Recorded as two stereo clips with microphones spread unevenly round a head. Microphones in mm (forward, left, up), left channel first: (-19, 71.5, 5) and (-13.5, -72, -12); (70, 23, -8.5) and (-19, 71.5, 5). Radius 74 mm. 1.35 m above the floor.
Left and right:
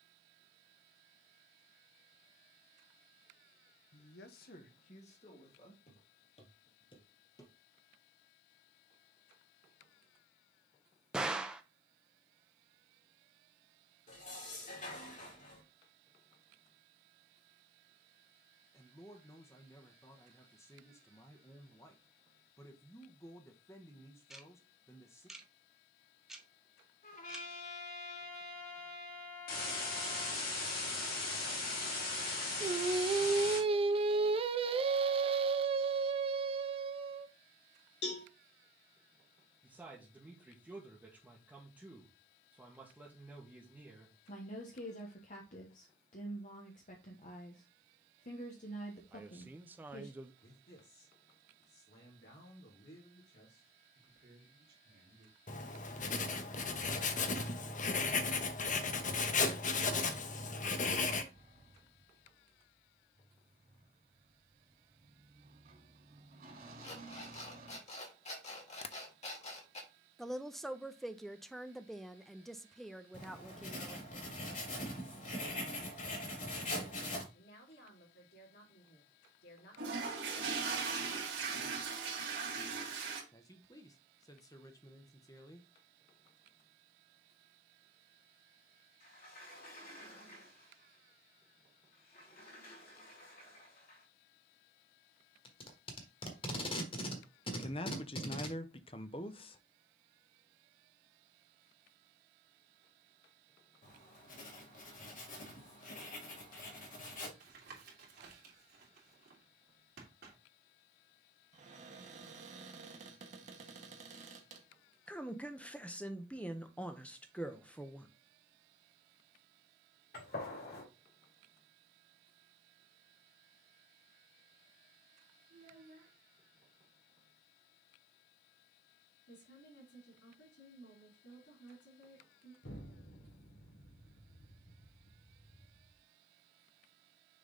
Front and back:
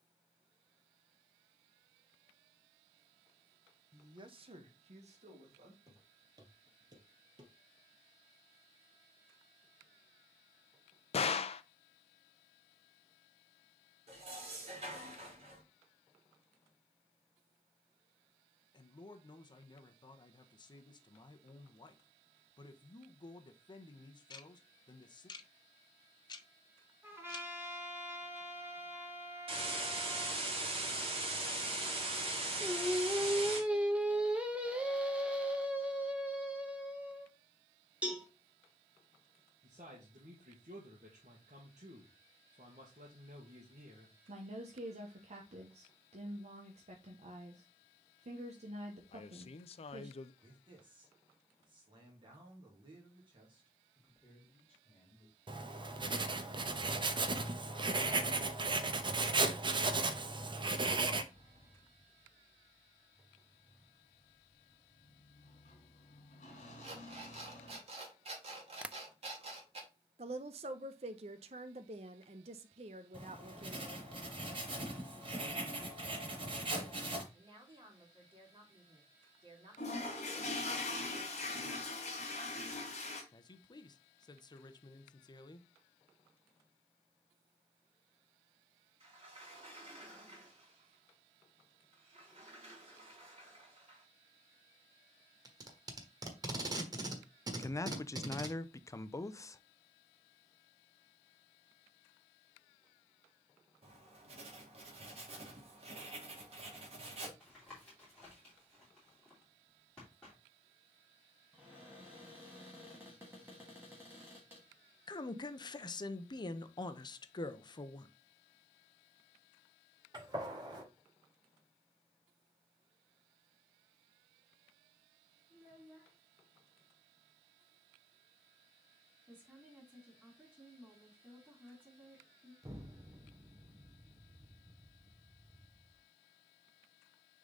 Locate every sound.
3.9 s a man speaking: 85° left, 0.8 m; by 5.8 s 145° left, 2.5 m
5.9 s footsteps: 110° left, 2 m; by 7.5 s 150° left, 1.9 m
11.1 s a gunshot: straight ahead, 0.5 m
14.1 s dishes clattering: 130° left, 3 m
18.7 s a man speaking: 20° left, 0.8 m
24.3 s ticking: 5° left, 0.7 m
27.0 s a trumpet: 90° left, 2 m
29.5 s a hiss: 120° left, 2.5 m
32.6 s singing: 135° right, 0.6 m
38.0 s a cowbell: 75° left, 1.9 m
39.6 s a man speaking: 165° right, 1.4 m
44.3 s a woman speaking: 135° left, 1.0 m
49.1 s a man speaking: 10° right, 0.6 m
50.4 s a man speaking: 110° left, 2.5 m
54.0 s a man speaking: 110° right, 3 m
55.5 s writing: 120° left, 0.9 m
61.3 s a sliding door: 50° right, 3 m
66.8 s an alarm clock: 135° left, 2.5 m
68.8 s tapping: 85° left, 0.5 m
70.2 s a woman speaking: straight behind, 0.6 m
73.1 s writing: 120° left, 3.5 m
77.3 s a woman speaking: 110° left, 2.5 m
79.8 s a toilet flushing: 70° right, 2.5 m
83.3 s a man speaking: 20° left, 0.8 m
89.0 s a sliding door: 120° left, 3.5 m
95.5 s tape being pulled: 125° left, 1.3 m
97.5 s a man speaking: 35° left, 0.6 m
103.8 s writing: 130° left, 2 m
107.4 s tapping: 115° right, 2.5 m
111.5 s a cupboard door: 130° right, 1.4 m
115.1 s a woman speaking: 5° left, 0.8 m
120.1 s a gunshot: 105° left, 2.5 m
125.5 s a child speaking: 120° right, 1.8 m
129.3 s a woman speaking: 75° left, 3 m
132.6 s an explosion: 90° left, 1.1 m